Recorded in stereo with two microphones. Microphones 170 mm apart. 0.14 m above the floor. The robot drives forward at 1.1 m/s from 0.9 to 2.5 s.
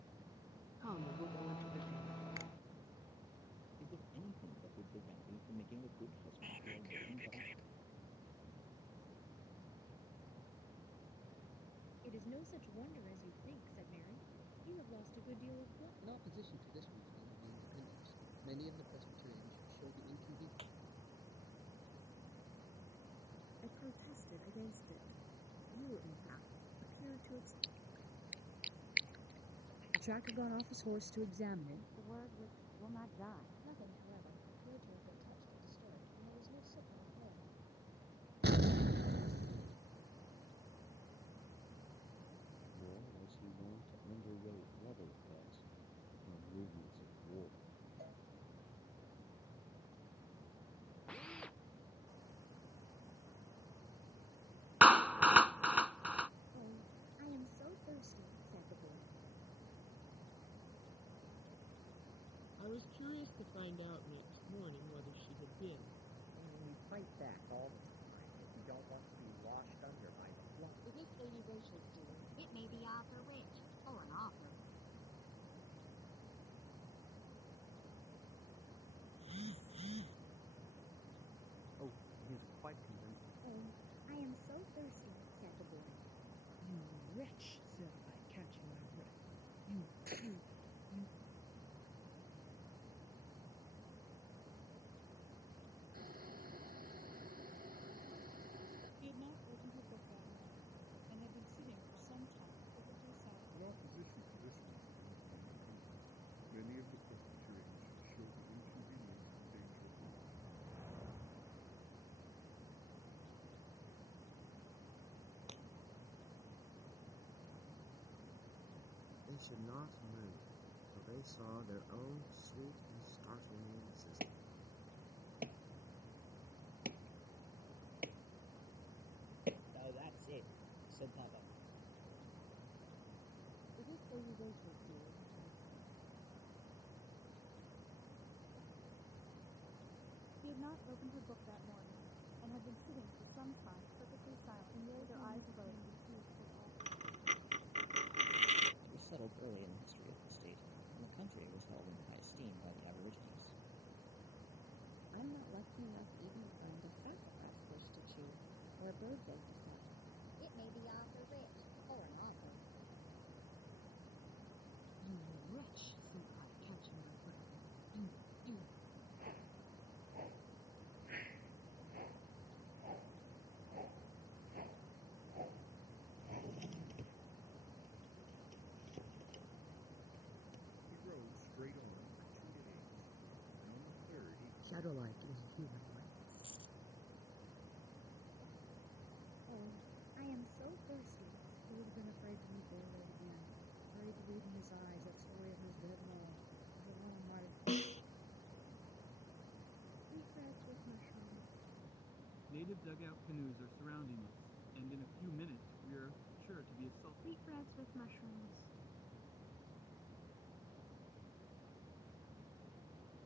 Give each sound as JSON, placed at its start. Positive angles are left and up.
{"t": 0.8, "sound": "a woman speaking", "side_deg": -20}
{"t": 2.4, "sound": "a finger snap", "side_deg": -20}
{"t": 3.8, "sound": "a man speaking", "side_deg": 10}
{"t": 6.4, "sound": "whispering", "side_deg": -60}
{"t": 12.0, "sound": "a woman speaking", "side_deg": 45}
{"t": 16.0, "sound": "a man speaking", "side_deg": -70}
{"t": 20.6, "sound": "a squeak", "side_deg": -35}
{"t": 23.6, "sound": "a woman speaking", "side_deg": 15}
{"t": 27.6, "sound": "a splash", "side_deg": -5}
{"t": 29.9, "sound": "a woman speaking", "side_deg": -80}
{"t": 32.0, "sound": "a woman speaking", "side_deg": 5}
{"t": 33.6, "sound": "a woman speaking", "side_deg": -60}
{"t": 38.4, "sound": "an explosion", "side_deg": -80}
{"t": 42.8, "sound": "a man speaking", "side_deg": 35}
{"t": 48.0, "sound": "a cowbell", "side_deg": -70}
{"t": 51.1, "sound": "a drill", "side_deg": 5}
{"t": 54.8, "sound": "a clap", "side_deg": -5}
{"t": 56.5, "sound": "a woman speaking", "side_deg": -70}
{"t": 62.6, "sound": "a woman speaking", "side_deg": 35}
{"t": 66.3, "sound": "a man speaking", "side_deg": -80}
{"t": 70.8, "sound": "a woman speaking", "side_deg": 30}
{"t": 72.4, "sound": "a woman speaking", "side_deg": 30}
{"t": 79.1, "sound": "a phone buzzing", "side_deg": -40}
{"t": 81.8, "sound": "a man speaking", "side_deg": -15}
{"t": 83.4, "sound": "a woman speaking", "side_deg": -60}
{"t": 86.6, "sound": "a woman speaking", "side_deg": 0}
{"t": 90.1, "sound": "a gunshot", "side_deg": -65}
{"t": 95.9, "sound": "boiling", "side_deg": -60}
{"t": 99.0, "sound": "a woman speaking", "side_deg": -40}
{"t": 103.5, "sound": "a man speaking", "side_deg": -65}
{"t": 110.0, "sound": "a whoosh", "side_deg": -15}
{"t": 115.5, "sound": "breaking glass", "side_deg": -40}
{"t": 119.3, "sound": "a man speaking", "side_deg": -25}
{"t": 124.2, "sound": "an alarm", "side_deg": -65}
{"t": 129.7, "sound": "a man speaking", "side_deg": -55}
{"t": 133.8, "sound": "a woman speaking", "side_deg": 25}
{"t": 140.4, "sound": "a woman speaking", "side_deg": -15}
{"t": 144.7, "sound": "a woman speaking", "side_deg": -40}
{"t": 146.8, "sound": "a dropped coin", "side_deg": -45}
{"t": 148.8, "sound": "a man speaking", "side_deg": -35}
{"t": 155.1, "sound": "a woman speaking", "side_deg": -65}
{"t": 160.4, "sound": "a woman speaking", "side_deg": 65}
{"t": 165.0, "sound": "a woman speaking", "side_deg": 30}
{"t": 169.2, "sound": "a whoosh", "side_deg": -65}
{"t": 176.1, "sound": "a drawer", "side_deg": -50}
{"t": 180.9, "sound": "a man speaking", "side_deg": -80}
{"t": 184.6, "sound": "a man speaking", "side_deg": -20}
{"t": 186.3, "sound": "a dropped coin", "side_deg": 30}
{"t": 189.5, "sound": "a woman speaking", "side_deg": -65}
{"t": 191.7, "sound": "a woman speaking", "side_deg": -65}
{"t": 197.7, "sound": "a snare drum", "side_deg": 45}
{"t": 200.1, "sound": "a woman speaking", "side_deg": -80}
{"t": 202.5, "sound": "a man speaking", "side_deg": 15}
{"t": 207.2, "sound": "a woman speaking", "side_deg": 15}